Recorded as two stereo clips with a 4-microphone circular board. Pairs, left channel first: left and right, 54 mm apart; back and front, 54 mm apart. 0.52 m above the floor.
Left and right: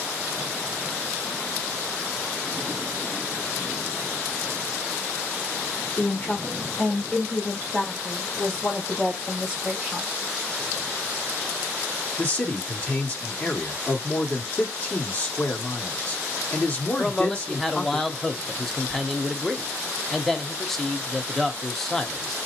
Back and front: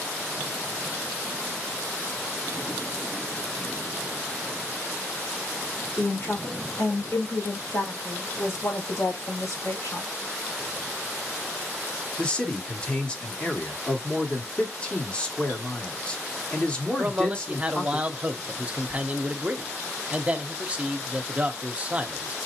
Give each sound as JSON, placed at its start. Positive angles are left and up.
{"t": 6.0, "sound": "a woman speaking", "azimuth_deg": 135, "distance_m": 2.0}
{"t": 12.2, "sound": "a man speaking", "azimuth_deg": 125, "distance_m": 1.4}
{"t": 17.0, "sound": "a man speaking", "azimuth_deg": 10, "distance_m": 0.8}